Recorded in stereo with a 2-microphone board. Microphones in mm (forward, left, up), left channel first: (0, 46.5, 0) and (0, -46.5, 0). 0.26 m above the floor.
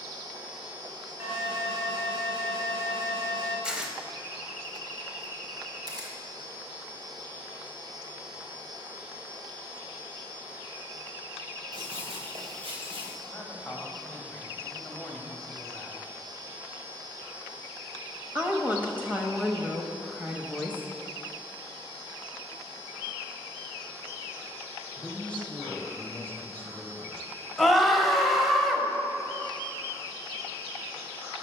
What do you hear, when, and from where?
1.2 s an alarm: 25° right (ahead or behind), 2.5 m
3.6 s tearing paper: 10° right (ahead or behind), 0.9 m
5.9 s a camera shutter: 45° right (ahead or behind), 1.4 m
11.7 s running footsteps: 70° right (ahead or behind), 2.5 m; by 13.1 s 80° right, 3 m
13.2 s a man speaking: 10° left (ahead or behind), 1.1 m
18.4 s a woman speaking: 20° right (ahead or behind), 1.0 m
25.0 s a man speaking: 15° left (ahead or behind), 1.2 m
27.6 s a scream: centre (ahead or behind), 1.0 m